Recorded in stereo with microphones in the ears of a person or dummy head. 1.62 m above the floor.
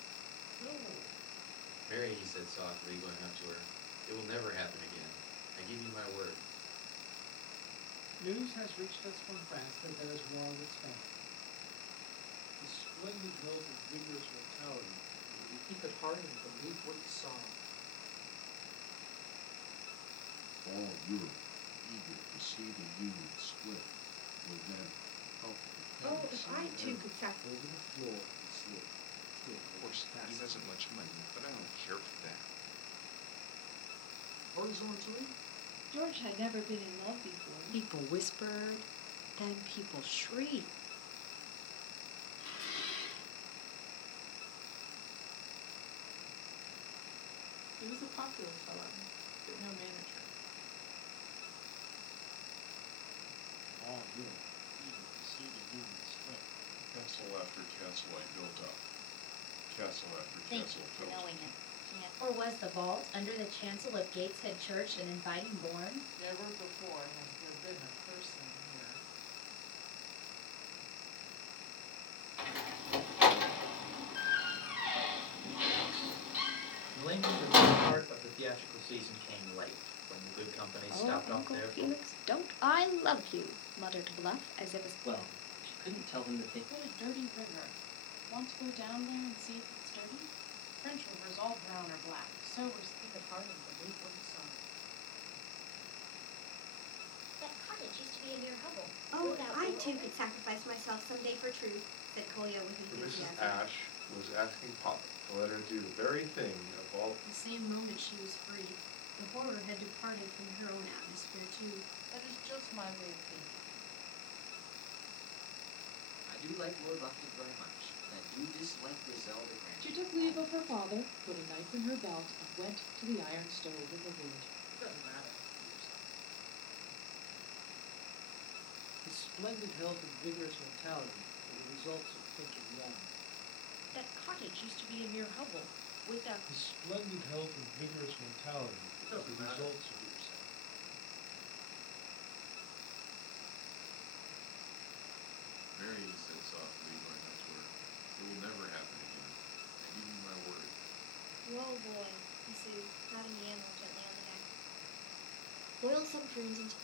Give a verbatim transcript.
Mary, he said softly, going up to her, it will never happen again. I give you my word. News has reached us from France that there is war with Spain. The splendid note of vigorous mortality. We keep it hard and believe what you saw. All Europe, eager to see the Union split, will then help the Oh, if I too could sack over the floor and slip. Still, of course, he hasn't much money, but I don't care for that. Horizontally? George had never been in love before. People whispered, then people shrieked. He was a popular fellow, but no manager. All Europe, eager to see the Union split. Castle after castle I built up. Castle after Thank castle you for knowing it. Yeah. Or was the vault under the chancel of Gateshead Church an inviting bourne? Never before has there been a person here. The length of the part of the theatrical season came late, when the good company oh, stopped Uncle off there. Felix, don't I love you, muttered Bluff, as if it's... Well, she couldn't tell him that they... What a dirty river. Want to go down there and see if it's dirty? French rivers all brown or black. So we're keep it hard and believe what you saw. That cottage used to be a mere hovel. Oh, I too could sacrifice myself someday for truth, said Kolya with enthusiasm. Missus Ashe was asking Papa to let her do the very thing of all... The same moment she was free, the horror had departed from her own atmosphere too. That is just my way of thinking. I do like Lord Lufton very much. I do dislike Griselda Grant. She took leave of her father, put a knife in her belt, and went to the iron stove in the wood. It doesn't matter. The splendid health and vigorous mentality are the results of thinking young. That cottage used to be a mere hovel without... The splendid health and vigorous mentality are the results of yourself. Mary said softly, going up to her, it will never happen again. I give you my word. Whoa, boy, he soothed, patting the animal gently on the neck. Boil some prunes into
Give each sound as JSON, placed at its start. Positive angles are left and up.
{"t": 0.6, "sound": "a man speaking", "side_deg": 35, "distance_m": 1.7}
{"t": 1.9, "sound": "a man speaking", "side_deg": 35, "distance_m": 2.0}
{"t": 8.2, "sound": "a man speaking", "side_deg": 40, "distance_m": 2.0}
{"t": 12.6, "sound": "a man speaking", "side_deg": 35, "distance_m": 1.8}
{"t": 15.7, "sound": "a woman speaking", "side_deg": 30, "distance_m": 1.1}
{"t": 20.6, "sound": "a man speaking", "side_deg": 80, "distance_m": 1.5}
{"t": 26.0, "sound": "a woman speaking", "side_deg": -40, "distance_m": 0.7}
{"t": 27.4, "sound": "a man speaking", "side_deg": 75, "distance_m": 1.3}
{"t": 29.8, "sound": "a man speaking", "side_deg": 70, "distance_m": 0.7}
{"t": 34.5, "sound": "a man speaking", "side_deg": -80, "distance_m": 0.8}
{"t": 35.9, "sound": "a woman speaking", "side_deg": -40, "distance_m": 0.5}
{"t": 37.7, "sound": "a woman speaking", "side_deg": 80, "distance_m": 0.5}
{"t": 42.4, "sound": "dishes clattering", "side_deg": 65, "distance_m": 2.5}
{"t": 47.8, "sound": "a woman speaking", "side_deg": 80, "distance_m": 0.8}
{"t": 53.8, "sound": "a man speaking", "side_deg": 30, "distance_m": 0.8}
{"t": 56.9, "sound": "a man speaking", "side_deg": 65, "distance_m": 1.1}
{"t": 60.5, "sound": "a woman speaking", "side_deg": 30, "distance_m": 0.6}
{"t": 62.2, "sound": "a woman speaking", "side_deg": 70, "distance_m": 1.6}
{"t": 66.2, "sound": "a woman speaking", "side_deg": 20, "distance_m": 0.9}
{"t": 72.4, "sound": "a door slam", "side_deg": -10, "distance_m": 1.6}
{"t": 76.9, "sound": "a man speaking", "side_deg": 20, "distance_m": 2.5}
{"t": 80.9, "sound": "a woman speaking", "side_deg": 70, "distance_m": 0.7}
{"t": 85.0, "sound": "a man speaking", "side_deg": 40, "distance_m": 1.6}
{"t": 86.7, "sound": "a woman speaking", "side_deg": 55, "distance_m": 2.0}
{"t": 93.0, "sound": "a woman speaking", "side_deg": -5, "distance_m": 1.2}
{"t": 97.4, "sound": "a woman speaking", "side_deg": 10, "distance_m": 1.5}
{"t": 99.1, "sound": "a woman speaking", "side_deg": -85, "distance_m": 0.8}
{"t": 102.9, "sound": "a man speaking", "side_deg": 35, "distance_m": 1.0}
{"t": 107.2, "sound": "a woman speaking", "side_deg": 45, "distance_m": 2.0}
{"t": 112.1, "sound": "a woman speaking", "side_deg": 10, "distance_m": 1.2}
{"t": 116.3, "sound": "a man speaking", "side_deg": 30, "distance_m": 1.9}
{"t": 119.8, "sound": "a woman speaking", "side_deg": -20, "distance_m": 0.7}
{"t": 124.7, "sound": "a man speaking", "side_deg": 55, "distance_m": 1.7}
{"t": 129.1, "sound": "a man speaking", "side_deg": 35, "distance_m": 0.9}
{"t": 133.9, "sound": "a woman speaking", "side_deg": 30, "distance_m": 0.6}
{"t": 136.5, "sound": "a man speaking", "side_deg": 10, "distance_m": 0.9}
{"t": 139.0, "sound": "a man speaking", "side_deg": 55, "distance_m": 1.7}
{"t": 145.8, "sound": "a man speaking", "side_deg": 75, "distance_m": 1.9}
{"t": 151.4, "sound": "a woman speaking", "side_deg": -35, "distance_m": 0.8}
{"t": 155.8, "sound": "a woman speaking", "side_deg": -45, "distance_m": 0.6}